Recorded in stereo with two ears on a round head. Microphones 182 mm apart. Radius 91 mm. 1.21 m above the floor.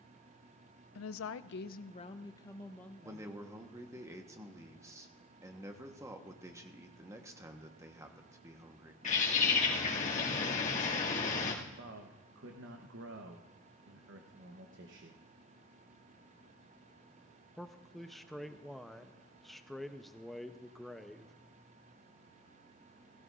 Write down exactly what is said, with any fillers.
And as I gazing round me come among them, when they were hungry, they ate some leaves, and never thought what they should eat the next time that they happened to be hungry. Love could not grow in Earth-normal tissue. Perfectly straight line, straight as the way to the grave.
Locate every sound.
0.9 s a woman speaking: 75° left (ahead or behind), 0.5 m; by 4.0 s 5° right (ahead or behind), 1.4 m
3.0 s a man speaking: 15° right (ahead or behind), 1.1 m
9.0 s a bird: 40° left (ahead or behind), 2.5 m
11.6 s a man speaking: 60° right (ahead or behind), 0.9 m
17.6 s a man speaking: centre (ahead or behind), 0.6 m